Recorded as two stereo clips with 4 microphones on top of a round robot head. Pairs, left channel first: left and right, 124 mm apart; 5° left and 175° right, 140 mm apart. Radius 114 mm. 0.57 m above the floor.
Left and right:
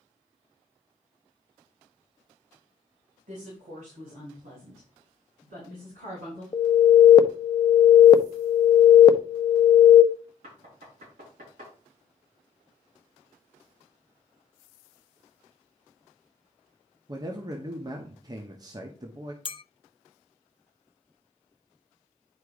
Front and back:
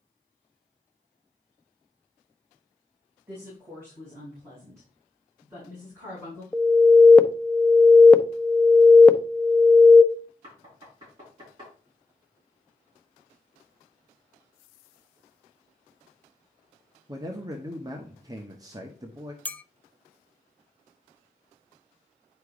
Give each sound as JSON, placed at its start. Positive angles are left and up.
{"t": 3.3, "sound": "a woman speaking", "azimuth_deg": -100, "distance_m": 3.0}
{"t": 6.5, "sound": "an alarm", "azimuth_deg": 75, "distance_m": 0.7}
{"t": 10.4, "sound": "knocking", "azimuth_deg": -115, "distance_m": 5.5}
{"t": 17.1, "sound": "a man speaking", "azimuth_deg": -125, "distance_m": 1.0}
{"t": 19.4, "sound": "a clink", "azimuth_deg": 80, "distance_m": 0.5}